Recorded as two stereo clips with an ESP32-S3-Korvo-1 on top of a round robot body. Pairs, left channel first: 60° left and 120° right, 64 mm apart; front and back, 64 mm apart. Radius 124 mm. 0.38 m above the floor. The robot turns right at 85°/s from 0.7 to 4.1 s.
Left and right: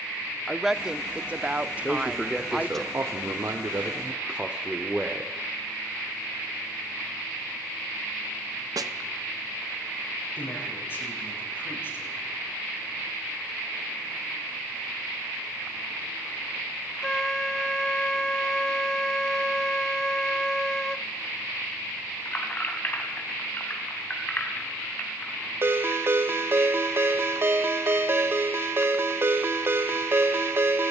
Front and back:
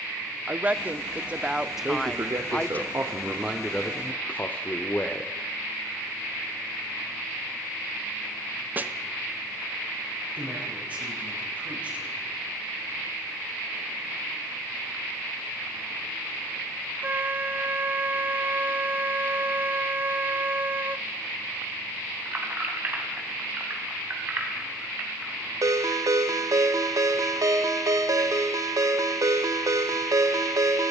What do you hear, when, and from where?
0.5 s a woman speaking: 165° left, 0.8 m; by 2.8 s 15° right, 0.8 m
1.8 s a man speaking: 120° left, 1.4 m; by 5.3 s 50° right, 1.4 m
8.8 s a snare drum: 120° right, 1.0 m
10.4 s a man speaking: 110° left, 8.5 m
17.0 s a flute: 140° left, 0.6 m
22.2 s keys jangling: 120° left, 3 m
25.6 s a ringtone: 165° right, 1.4 m